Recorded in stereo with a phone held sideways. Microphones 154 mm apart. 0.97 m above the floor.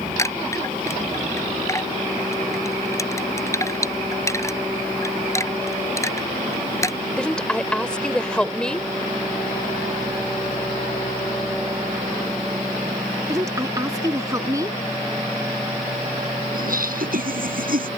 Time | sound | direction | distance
0.2 | a chime | 20° left (ahead or behind) | ?
7.2 | a woman speaking | 5° left (ahead or behind) | ?
13.3 | a woman speaking | 20° right (ahead or behind) | ?
16.5 | laughter | 70° right (ahead or behind) | ?